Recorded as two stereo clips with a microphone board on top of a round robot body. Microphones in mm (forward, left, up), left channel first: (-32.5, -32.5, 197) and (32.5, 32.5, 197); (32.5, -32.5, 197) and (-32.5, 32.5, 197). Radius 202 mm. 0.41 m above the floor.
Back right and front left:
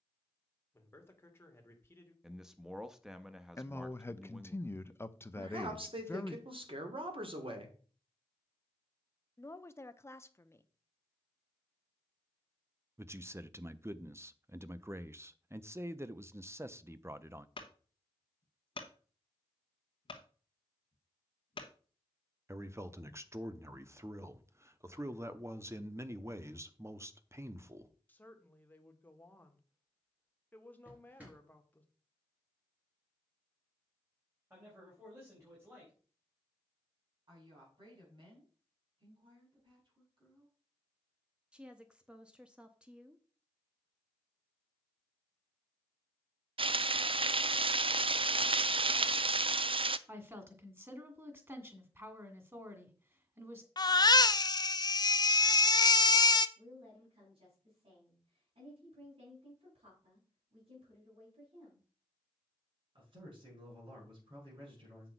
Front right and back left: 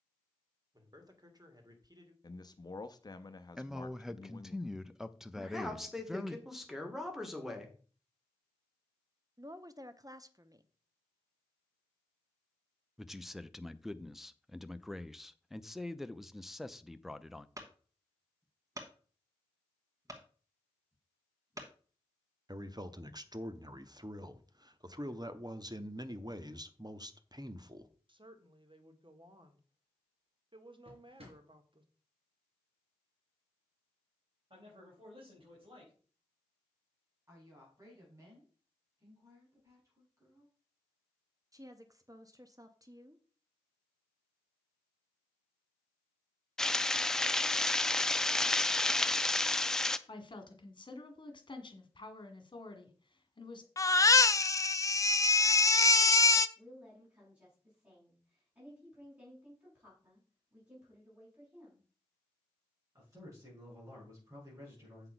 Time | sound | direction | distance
0.7 | a man speaking | 165° left | 2 m
2.2 | a man speaking | 40° right | 0.9 m
3.6 | a man speaking | 145° right | 0.9 m
5.4 | a man speaking | 50° left | 2 m
9.4 | a woman speaking | 170° left | 1.0 m
13.0 | a man speaking | 50° left | 0.8 m
17.6 | a clunk | 170° right | 1.1 m
22.5 | a man speaking | 100° left | 1.1 m
28.1 | a woman speaking | 155° left | 1.6 m
30.9 | a drawer | 120° left | 3 m
34.5 | a man speaking | 110° left | 4.5 m
37.3 | a woman speaking | 80° left | 6.5 m
41.5 | a woman speaking | 120° left | 1.1 m
46.6 | frying | 40° left | 0.6 m
50.1 | a woman speaking | 15° right | 2 m
53.8 | a baby crying | 95° right | 0.7 m
56.6 | a woman speaking | 65° left | 5 m
63.0 | a man speaking | 80° left | 6 m